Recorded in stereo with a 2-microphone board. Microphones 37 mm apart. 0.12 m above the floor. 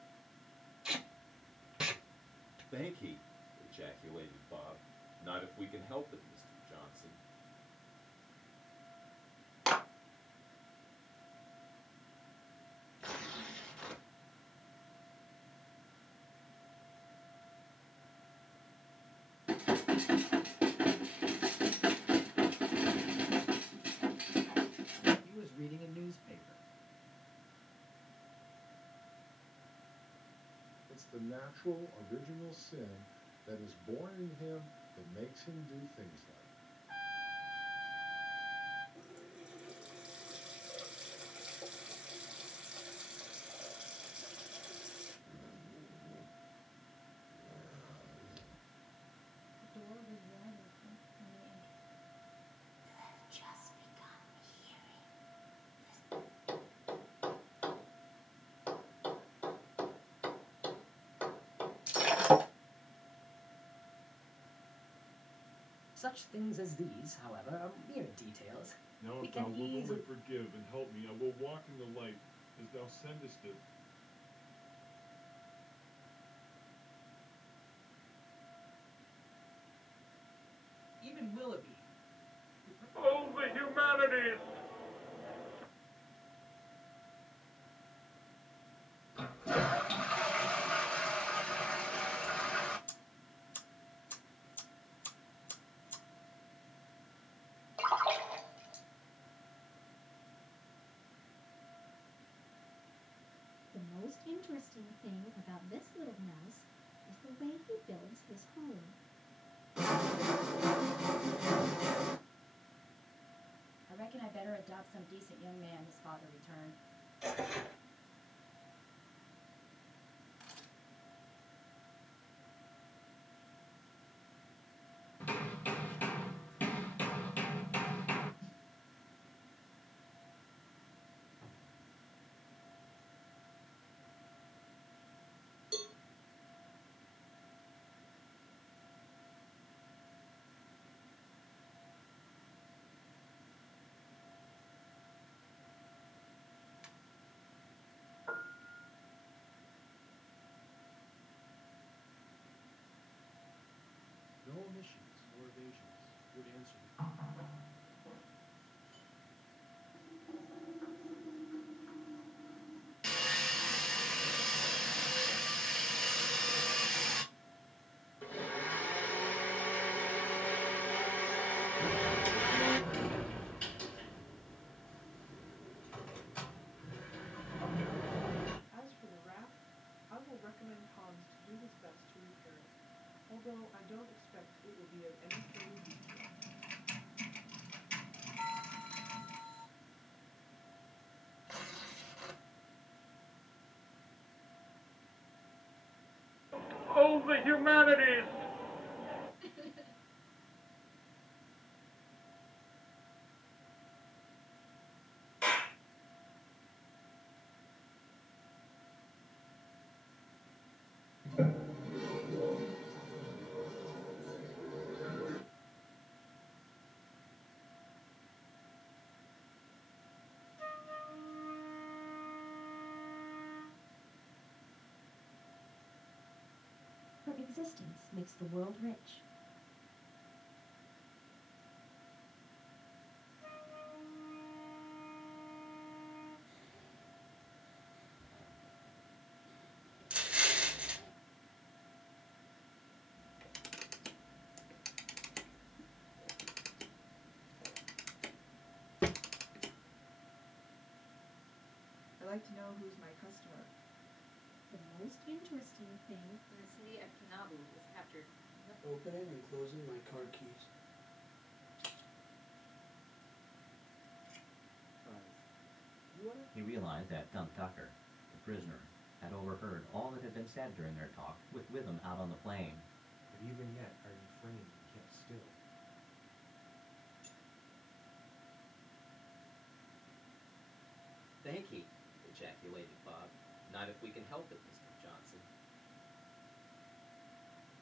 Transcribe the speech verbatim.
Thank ye, ejaculated Bob. Not if we can help it, Mister Johnson. He was reading a newspaper. It's the natural, original sin that is born in him that makes him do things like that. The door was wide open and they entered. You have just begun hearing Such things as these, however, are mere details. Now if thou wilt only forgive and help me, I will walk in the light as thou sendest it. Even Willoughby. Oh, the humanities! The most interesting thing about this little mouse is the way he builds his home. I reckon I better adopt some decent young man, his father returned. No omissions nor evasions would answer the As for the raft, I will recommend Hans to do his best to repair it, although I don't expect it will be of any further use to us. Oh, the humanities! Her existence makes the world rich. I'd like to know who's my customer. The most interesting thing... The city of Kinabu was captured. The opening and closing my car keys. You wanna... He realized that Thumb Tucker, the prisoner, had overheard all that had been said during their talk with Witham out on the plain. But even yet I refrained and kept still. Thank ye, ejaculated Bob. Not if we can help it, Mister Johnson.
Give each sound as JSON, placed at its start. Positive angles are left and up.
{"t": 0.8, "sound": "tape being pulled", "side_deg": -20, "distance_m": 1.0}
{"t": 2.7, "sound": "a man speaking", "side_deg": -30, "distance_m": 1.7}
{"t": 9.7, "sound": "a clap", "side_deg": 5, "distance_m": 1.1}
{"t": 13.0, "sound": "tearing paper", "side_deg": 15, "distance_m": 1.2}
{"t": 19.5, "sound": "dishes clattering", "side_deg": -40, "distance_m": 1.0}
{"t": 25.2, "sound": "a man speaking", "side_deg": 5, "distance_m": 1.1}
{"t": 30.9, "sound": "a man speaking", "side_deg": -10, "distance_m": 1.4}
{"t": 36.9, "sound": "a trumpet", "side_deg": -5, "distance_m": 0.7}
{"t": 39.0, "sound": "a running tap", "side_deg": -25, "distance_m": 1.3}
{"t": 45.3, "sound": "a zipper", "side_deg": -25, "distance_m": 0.8}
{"t": 49.6, "sound": "a woman speaking", "side_deg": 35, "distance_m": 2.0}
{"t": 52.9, "sound": "whispering", "side_deg": -5, "distance_m": 1.3}
{"t": 56.1, "sound": "a thud", "side_deg": 45, "distance_m": 1.4}
{"t": 61.9, "sound": "breaking glass", "side_deg": -35, "distance_m": 1.3}
{"t": 66.0, "sound": "a man speaking", "side_deg": 15, "distance_m": 1.1}
{"t": 69.0, "sound": "a man speaking", "side_deg": 30, "distance_m": 1.9}
{"t": 81.0, "sound": "a woman speaking", "side_deg": -20, "distance_m": 1.5}
{"t": 83.0, "sound": "a shout", "side_deg": -15, "distance_m": 1.3}
{"t": 89.2, "sound": "a toilet flushing", "side_deg": 25, "distance_m": 1.0}
{"t": 92.9, "sound": "ticking", "side_deg": 70, "distance_m": 0.5}
{"t": 97.8, "sound": "a splash", "side_deg": -40, "distance_m": 0.6}
{"t": 103.7, "sound": "a woman speaking", "side_deg": 10, "distance_m": 1.7}
{"t": 109.8, "sound": "sawing", "side_deg": -10, "distance_m": 1.4}
{"t": 113.9, "sound": "a woman speaking", "side_deg": -5, "distance_m": 1.5}
{"t": 117.2, "sound": "tearing paper", "side_deg": 0, "distance_m": 0.9}
{"t": 120.4, "sound": "a camera shutter", "side_deg": 10, "distance_m": 1.6}
{"t": 125.2, "sound": "hammering", "side_deg": 55, "distance_m": 0.8}
{"t": 128.4, "sound": "a snare drum", "side_deg": 10, "distance_m": 1.0}
{"t": 131.4, "sound": "a cupboard door", "side_deg": 35, "distance_m": 2.0}
{"t": 135.7, "sound": "a cowbell", "side_deg": -25, "distance_m": 0.8}
{"t": 146.8, "sound": "a ringtone", "side_deg": -25, "distance_m": 0.9}
{"t": 148.3, "sound": "a piano", "side_deg": -40, "distance_m": 0.8}
{"t": 154.4, "sound": "a man speaking", "side_deg": 15, "distance_m": 1.3}
{"t": 157.0, "sound": "a running tap", "side_deg": 20, "distance_m": 0.8}
{"t": 163.0, "sound": "sawing", "side_deg": 15, "distance_m": 0.7}
{"t": 168.2, "sound": "a blender", "side_deg": 60, "distance_m": 0.8}
{"t": 171.8, "sound": "a sliding door", "side_deg": 30, "distance_m": 1.9}
{"t": 178.7, "sound": "a woman speaking", "side_deg": 40, "distance_m": 1.9}
{"t": 185.3, "sound": "typing on a keyboard", "side_deg": 35, "distance_m": 1.8}
{"t": 188.4, "sound": "a bell", "side_deg": 35, "distance_m": 1.0}
{"t": 191.5, "sound": "tearing paper", "side_deg": 0, "distance_m": 1.3}
{"t": 196.5, "sound": "a shout", "side_deg": -25, "distance_m": 1.8}
{"t": 199.4, "sound": "laughter", "side_deg": -20, "distance_m": 1.7}
{"t": 205.4, "sound": "a clap", "side_deg": 25, "distance_m": 1.5}
{"t": 211.2, "sound": "a toilet flushing", "side_deg": -10, "distance_m": 0.9}
{"t": 220.6, "sound": "a flute", "side_deg": 25, "distance_m": 1.9}
{"t": 227.3, "sound": "a woman speaking", "side_deg": 5, "distance_m": 1.3}
{"t": 233.4, "sound": "a flute", "side_deg": 35, "distance_m": 1.1}
{"t": 236.5, "sound": "whispering", "side_deg": 0, "distance_m": 1.6}
{"t": 240.1, "sound": "an explosion", "side_deg": -30, "distance_m": 1.1}
{"t": 243.2, "sound": "a camera shutter", "side_deg": 10, "distance_m": 0.6}
{"t": 249.0, "sound": "a thud", "side_deg": 45, "distance_m": 1.1}
{"t": 252.2, "sound": "a woman speaking", "side_deg": 30, "distance_m": 1.4}
{"t": 254.7, "sound": "a woman speaking", "side_deg": 15, "distance_m": 1.9}
{"t": 256.5, "sound": "a woman speaking", "side_deg": 35, "distance_m": 2.0}
{"t": 258.8, "sound": "keys jangling", "side_deg": 20, "distance_m": 1.3}
{"t": 265.0, "sound": "a man speaking", "side_deg": 30, "distance_m": 1.3}
{"t": 266.5, "sound": "a man speaking", "side_deg": -20, "distance_m": 1.6}
{"t": 273.3, "sound": "a man speaking", "side_deg": 35, "distance_m": 1.9}
{"t": 277.2, "sound": "keys jangling", "side_deg": 20, "distance_m": 1.1}
{"t": 281.4, "sound": "a man speaking", "side_deg": 0, "distance_m": 1.2}